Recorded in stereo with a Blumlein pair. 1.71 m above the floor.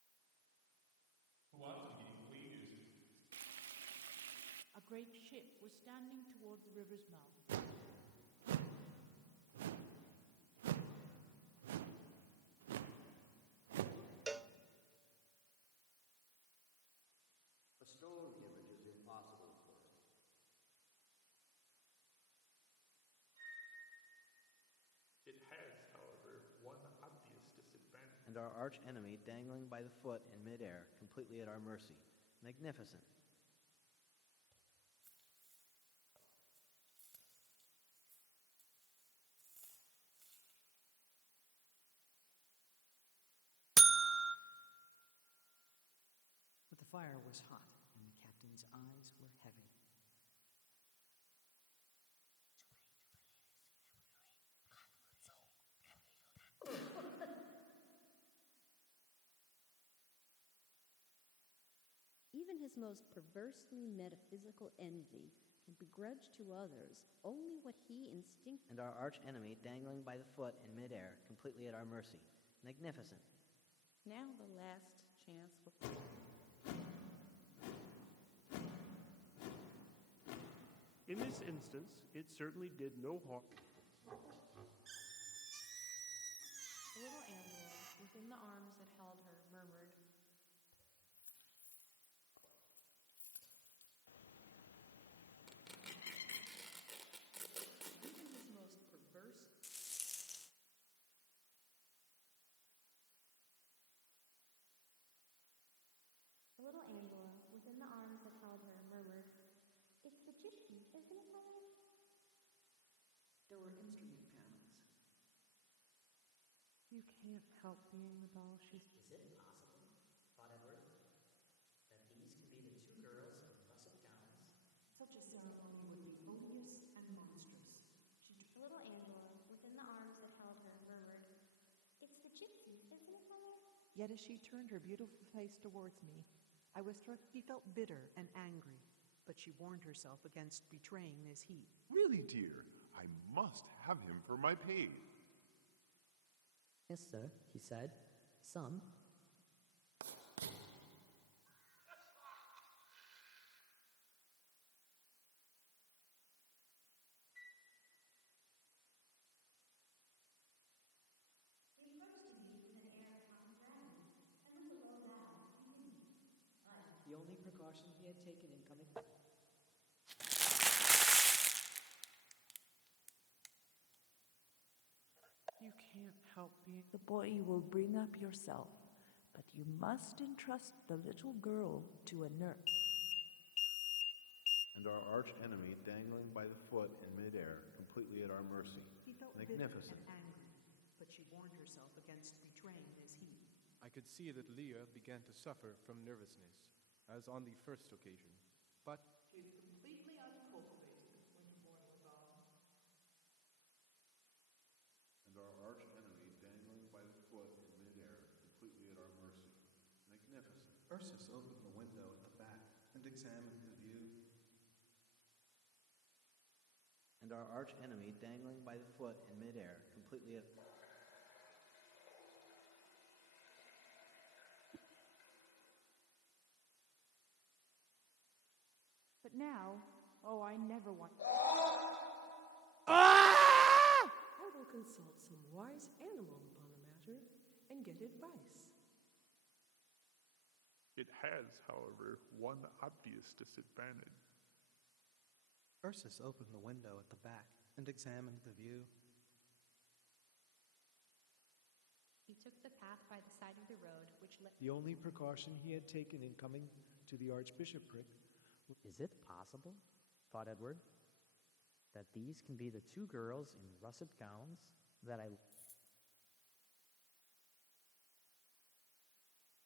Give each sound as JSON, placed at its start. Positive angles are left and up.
{"t": 1.5, "sound": "a man speaking", "azimuth_deg": -50, "distance_m": 9.0}
{"t": 3.3, "sound": "frying", "azimuth_deg": -65, "distance_m": 0.5}
{"t": 4.7, "sound": "a woman speaking", "azimuth_deg": -40, "distance_m": 2.0}
{"t": 7.5, "sound": "a whoosh", "azimuth_deg": -60, "distance_m": 1.3}
{"t": 14.3, "sound": "a cowbell", "azimuth_deg": -5, "distance_m": 0.6}
{"t": 17.8, "sound": "a man speaking", "azimuth_deg": 50, "distance_m": 4.5}
{"t": 23.4, "sound": "a flute", "azimuth_deg": -65, "distance_m": 9.0}
{"t": 25.3, "sound": "a man speaking", "azimuth_deg": 15, "distance_m": 6.0}
{"t": 28.3, "sound": "a man speaking", "azimuth_deg": 25, "distance_m": 1.0}
{"t": 34.5, "sound": "keys jangling", "azimuth_deg": -10, "distance_m": 7.5}
{"t": 43.8, "sound": "a buzzer", "azimuth_deg": -10, "distance_m": 0.6}
{"t": 46.7, "sound": "a man speaking", "azimuth_deg": 55, "distance_m": 1.2}
{"t": 52.6, "sound": "whispering", "azimuth_deg": 20, "distance_m": 0.9}
{"t": 56.6, "sound": "a giggle", "azimuth_deg": 25, "distance_m": 5.0}
{"t": 62.3, "sound": "a woman speaking", "azimuth_deg": 25, "distance_m": 0.6}
{"t": 68.7, "sound": "a man speaking", "azimuth_deg": 15, "distance_m": 1.1}
{"t": 74.0, "sound": "a woman speaking", "azimuth_deg": 35, "distance_m": 1.0}
{"t": 75.8, "sound": "a whoosh", "azimuth_deg": 45, "distance_m": 3.0}
{"t": 81.1, "sound": "a man speaking", "azimuth_deg": 0, "distance_m": 0.9}
{"t": 83.5, "sound": "a squeak", "azimuth_deg": -25, "distance_m": 3.0}
{"t": 87.0, "sound": "a woman speaking", "azimuth_deg": 0, "distance_m": 3.0}
{"t": 90.7, "sound": "keys jangling", "azimuth_deg": 70, "distance_m": 3.5}
{"t": 94.1, "sound": "a bird", "azimuth_deg": 65, "distance_m": 1.5}
{"t": 95.5, "sound": "tearing paper", "azimuth_deg": -5, "distance_m": 3.5}
{"t": 98.0, "sound": "a woman speaking", "azimuth_deg": -20, "distance_m": 4.0}
{"t": 99.6, "sound": "a rattle", "azimuth_deg": 10, "distance_m": 0.5}
{"t": 106.6, "sound": "a woman speaking", "azimuth_deg": -55, "distance_m": 2.0}
{"t": 113.5, "sound": "a woman speaking", "azimuth_deg": -30, "distance_m": 5.0}
{"t": 116.9, "sound": "a woman speaking", "azimuth_deg": -50, "distance_m": 1.1}
{"t": 119.0, "sound": "a man speaking", "azimuth_deg": 35, "distance_m": 7.5}
{"t": 125.0, "sound": "a woman speaking", "azimuth_deg": -70, "distance_m": 3.5}
{"t": 128.6, "sound": "a woman speaking", "azimuth_deg": 65, "distance_m": 2.5}
{"t": 133.9, "sound": "a woman speaking", "azimuth_deg": -45, "distance_m": 0.7}
{"t": 137.3, "sound": "a woman speaking", "azimuth_deg": -45, "distance_m": 0.7}
{"t": 141.9, "sound": "a man speaking", "azimuth_deg": -70, "distance_m": 0.5}
{"t": 146.9, "sound": "a man speaking", "azimuth_deg": -25, "distance_m": 0.8}
{"t": 150.0, "sound": "writing", "azimuth_deg": -65, "distance_m": 2.0}
{"t": 151.5, "sound": "a cough", "azimuth_deg": -25, "distance_m": 7.0}
{"t": 157.3, "sound": "a flute", "azimuth_deg": 10, "distance_m": 2.0}
{"t": 161.8, "sound": "a woman speaking", "azimuth_deg": -65, "distance_m": 9.0}
{"t": 167.1, "sound": "a man speaking", "azimuth_deg": 10, "distance_m": 2.5}
{"t": 169.0, "sound": "crumpling", "azimuth_deg": -5, "distance_m": 1.1}
{"t": 175.6, "sound": "a woman speaking", "azimuth_deg": -35, "distance_m": 1.3}
{"t": 176.9, "sound": "a woman speaking", "azimuth_deg": 50, "distance_m": 0.8}
{"t": 182.7, "sound": "an alarm", "azimuth_deg": 35, "distance_m": 0.6}
{"t": 184.8, "sound": "a man speaking", "azimuth_deg": 65, "distance_m": 1.0}
{"t": 189.1, "sound": "a woman speaking", "azimuth_deg": 55, "distance_m": 2.0}
{"t": 193.8, "sound": "a man speaking", "azimuth_deg": -25, "distance_m": 0.9}
{"t": 199.3, "sound": "a woman speaking", "azimuth_deg": -50, "distance_m": 6.0}
{"t": 205.2, "sound": "a man speaking", "azimuth_deg": -30, "distance_m": 4.5}
{"t": 210.9, "sound": "a man speaking", "azimuth_deg": -40, "distance_m": 3.5}
{"t": 217.2, "sound": "a man speaking", "azimuth_deg": -25, "distance_m": 1.8}
{"t": 220.5, "sound": "a running tap", "azimuth_deg": 45, "distance_m": 5.0}
{"t": 224.7, "sound": "a whoosh", "azimuth_deg": -30, "distance_m": 0.7}
{"t": 229.2, "sound": "a woman speaking", "azimuth_deg": -40, "distance_m": 0.9}
{"t": 231.2, "sound": "a scream", "azimuth_deg": 65, "distance_m": 6.5}
{"t": 232.9, "sound": "a scream", "azimuth_deg": -20, "distance_m": 0.7}
{"t": 234.4, "sound": "a woman speaking", "azimuth_deg": -15, "distance_m": 2.5}
{"t": 241.0, "sound": "a man speaking", "azimuth_deg": -60, "distance_m": 0.5}
{"t": 245.8, "sound": "a man speaking", "azimuth_deg": -45, "distance_m": 0.8}
{"t": 252.3, "sound": "a woman speaking", "azimuth_deg": -50, "distance_m": 1.8}
{"t": 254.6, "sound": "a man speaking", "azimuth_deg": 55, "distance_m": 0.8}
{"t": 258.8, "sound": "a man speaking", "azimuth_deg": 10, "distance_m": 0.5}
{"t": 265.5, "sound": "keys jangling", "azimuth_deg": 10, "distance_m": 2.0}